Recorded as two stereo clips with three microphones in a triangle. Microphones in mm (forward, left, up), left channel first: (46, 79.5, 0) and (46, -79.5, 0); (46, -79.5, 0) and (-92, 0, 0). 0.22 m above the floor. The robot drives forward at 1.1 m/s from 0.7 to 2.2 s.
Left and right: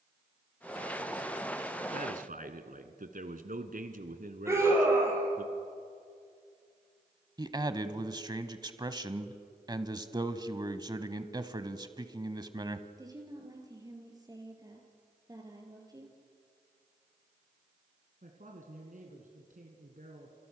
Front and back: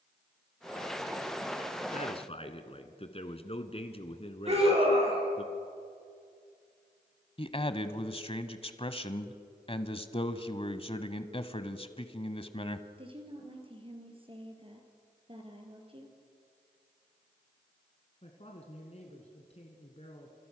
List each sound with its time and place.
1.9 s a man speaking: 70° right, 2 m; by 5.5 s 75° right, 2 m
4.5 s a scream: 160° right, 9 m
7.4 s a man speaking: 45° right, 1.1 m
13.0 s a woman speaking: 155° right, 4.5 m
18.2 s a woman speaking: 70° right, 3 m